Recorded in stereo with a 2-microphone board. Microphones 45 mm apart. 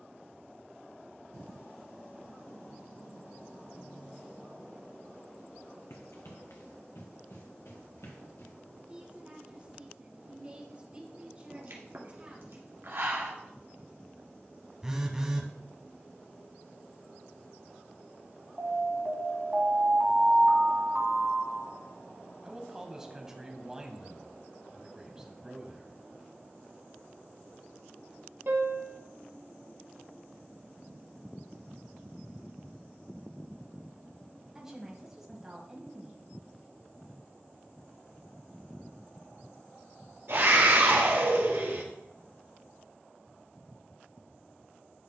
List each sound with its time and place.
5.9 s running footsteps: 70° left (ahead or behind), 1.0 m; by 8.8 s 85° left, 3.5 m
8.9 s a woman speaking: 30° right (ahead or behind), 2.5 m
11.5 s a pop: 60° right (ahead or behind), 2 m
14.8 s a phone buzzing: 15° right (ahead or behind), 1.1 m
18.6 s an alarm: 35° right (ahead or behind), 1.8 m
22.4 s a man speaking: 15° right (ahead or behind), 1.1 m
28.5 s a piano: 60° right (ahead or behind), 1.3 m
34.5 s a woman speaking: 10° right (ahead or behind), 1.3 m
40.3 s a scream: 60° right (ahead or behind), 3 m